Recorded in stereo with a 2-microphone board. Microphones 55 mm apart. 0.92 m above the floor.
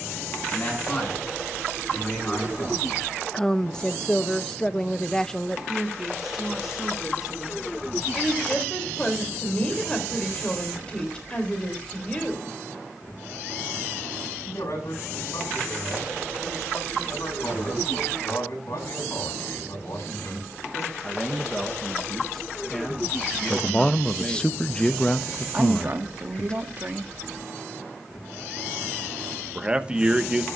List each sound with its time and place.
0.5 s a man speaking: 20° left (ahead or behind), 9 m; by 2.8 s 10° left (ahead or behind), 8.5 m
3.3 s a woman speaking: 10° left (ahead or behind), 0.6 m
5.7 s a woman speaking: 5° right (ahead or behind), 1.4 m
8.2 s a woman speaking: 20° left (ahead or behind), 4 m
14.4 s a man speaking: 65° left (ahead or behind), 7 m
21.0 s a man speaking: 5° left (ahead or behind), 1.1 m
23.5 s a man speaking: 15° left (ahead or behind), 0.5 m
25.5 s a woman speaking: 35° right (ahead or behind), 1.2 m
29.6 s a man speaking: 20° right (ahead or behind), 0.9 m